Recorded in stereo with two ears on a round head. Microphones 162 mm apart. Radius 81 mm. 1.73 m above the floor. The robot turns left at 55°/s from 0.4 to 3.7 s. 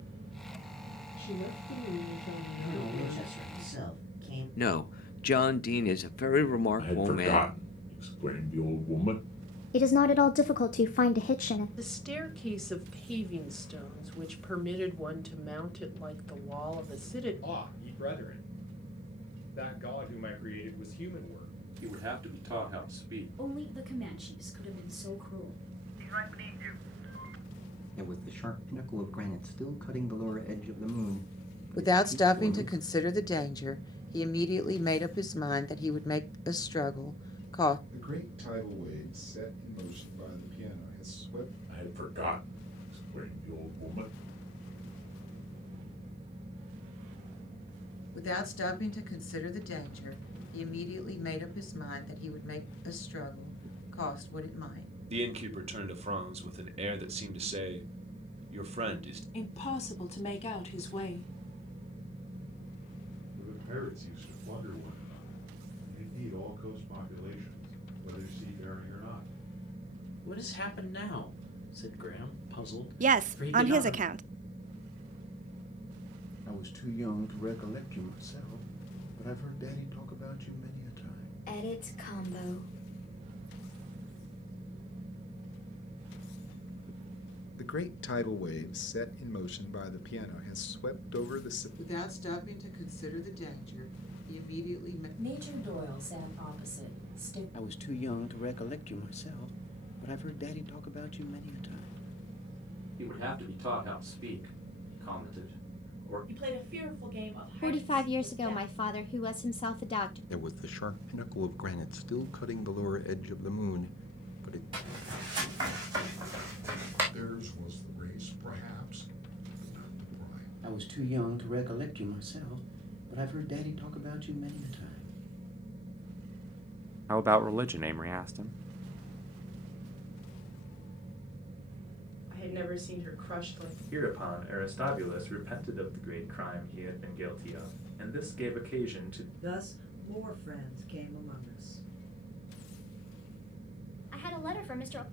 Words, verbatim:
Colonel Winchester himself came... No, John Dean is a very remarkable man. I had forgotten, exclaimed the old woman. It is not at all difficult to find a hitch in it. The staircase of paving stones, which permitted one to mount it like the wall of a citadel. Ah, ye brethren, that God whom I created was human work. He would have to be taught how to speak. Only the Comanches could have been so cruel. He's right beneath you. And with the sharp pinnacle of granite still cutting the lower edge of the moon. Without stopping to consider the danger, he immediately made up his mind that he would make a struggle. Call. The great tidal wave set in motion by the piano has swept. I had forgotten, exclaimed the old woman. Without stopping to consider the danger, he immediately made up his mind that he would make a struggle, cost what it might. The innkeeper turned to Franz with an air that seemed to say, "Your friend is..." Impossible to make out his way. The pirates used to plunder one another. Indeed, all coast populations, whether seafaring or not. What has happened now? Said Graham, puzzled. Yes, on his on. account. I was too young to recollect you myself, but I've heard Daddy talk about you many a time. Edit combo. The great tidal wave set in motion by the piano has swept over the... Without stopping to consider the danger, he immediately... Major Doyle sat opposite. Stick. I was too young to recollect you myself, but I've heard Daddy talk about you many a time. He would have to be taught how to speak, commented. Or he played a fearful game of... Forty-five years ago, my father, who was himself a doctor... There was the sharp pinnacle of granite still cutting the lower edge of the moon, but it... Theirs was the race, perhaps, but not the pride. I was too young to recollect you myself, but I've heard Daddy talk about you many a time. How about religion, Amory asked him. I had never seen her crushed like... Hereupon, Aristobulus repented of the great crime he had been guilty of, and this gave occasion to... Thus, more friends came among us. I had a letter from Mister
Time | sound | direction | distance
1.2 | a woman speaking | 150° left | 3 m
2.6 | a man speaking | 10° left | 4.5 m
4.6 | a man speaking | 55° left (ahead or behind) | 0.8 m
6.8 | a man speaking | 35° left (ahead or behind) | 1.5 m
9.7 | a woman speaking | 45° left (ahead or behind) | 0.5 m
11.8 | a woman speaking | 5° left (ahead or behind) | 2.0 m
17.4 | a man speaking | 55° left (ahead or behind) | 1.7 m
21.8 | a man speaking | 20° right (ahead or behind) | 9 m
23.4 | a woman speaking | centre (ahead or behind) | 4 m
26.0 | a man speaking | 60° right (ahead or behind) | 2.5 m
28.0 | a man speaking | 5° left (ahead or behind) | 2 m
31.8 | a woman speaking | 20° left (ahead or behind) | 0.9 m
37.9 | a man speaking | 35° right (ahead or behind) | 8 m
41.7 | a man speaking | 35° right (ahead or behind) | 8 m
48.1 | a woman speaking | 85° left | 2 m
55.1 | a man speaking | 35° right (ahead or behind) | 1.6 m
59.3 | a woman speaking | 35° left (ahead or behind) | 3 m
63.4 | a man speaking | 35° right (ahead or behind) | 4.5 m
70.2 | a man speaking | 60° left (ahead or behind) | 3.5 m
73.0 | a woman speaking | 45° right (ahead or behind) | 0.5 m
76.5 | a man speaking | 15° left (ahead or behind) | 1.7 m
81.5 | a woman speaking | 45° left (ahead or behind) | 2 m
87.5 | a man speaking | 70° left (ahead or behind) | 1.2 m
91.8 | a woman speaking | 35° left (ahead or behind) | 3 m
95.2 | a woman speaking | 15° right (ahead or behind) | 8 m
97.5 | a man speaking | 40° left (ahead or behind) | 1.1 m
103.0 | a man speaking | 15° right (ahead or behind) | 6 m
106.3 | a woman speaking | 50° right (ahead or behind) | 7.5 m
107.6 | a woman speaking | 30° left (ahead or behind) | 0.7 m
110.3 | a man speaking | 85° left | 0.9 m
114.7 | footsteps | 25° right (ahead or behind) | 6 m
117.1 | a man speaking | 45° right (ahead or behind) | 5 m
120.6 | a man speaking | 30° right (ahead or behind) | 3 m
127.1 | a man speaking | 15° right (ahead or behind) | 0.5 m
132.3 | a woman speaking | 25° right (ahead or behind) | 6 m
133.9 | a man speaking | 10° right (ahead or behind) | 4.5 m
139.4 | a woman speaking | 45° right (ahead or behind) | 7.5 m
144.1 | a woman speaking | 10° left (ahead or behind) | 2 m